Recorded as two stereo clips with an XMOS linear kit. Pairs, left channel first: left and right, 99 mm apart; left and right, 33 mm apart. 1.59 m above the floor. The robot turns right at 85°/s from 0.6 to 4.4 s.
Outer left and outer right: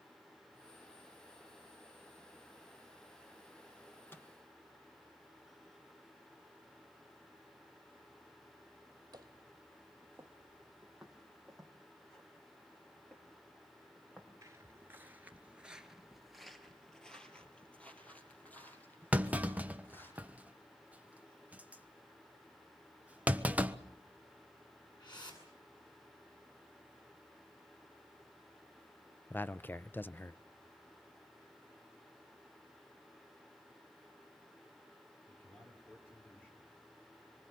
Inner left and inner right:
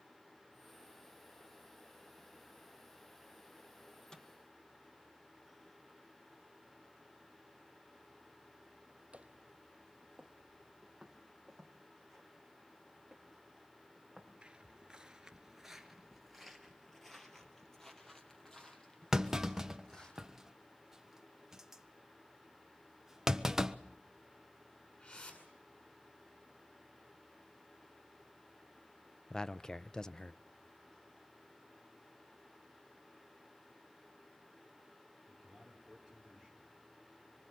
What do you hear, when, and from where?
4.1 s a microwave: 20° left (ahead or behind), 1.2 m; by 4.3 s 35° left (ahead or behind), 1.2 m
9.1 s footsteps: 40° right (ahead or behind), 2 m; by 14.3 s 15° left (ahead or behind), 6.5 m
14.4 s footsteps: 30° right (ahead or behind), 1.7 m; by 20.1 s 20° left (ahead or behind), 4.5 m
19.1 s a clunk: 15° right (ahead or behind), 0.9 m
25.0 s a whoosh: 45° left (ahead or behind), 8 m
29.3 s a man speaking: 20° left (ahead or behind), 0.5 m
35.3 s a man speaking: 20° left (ahead or behind), 4 m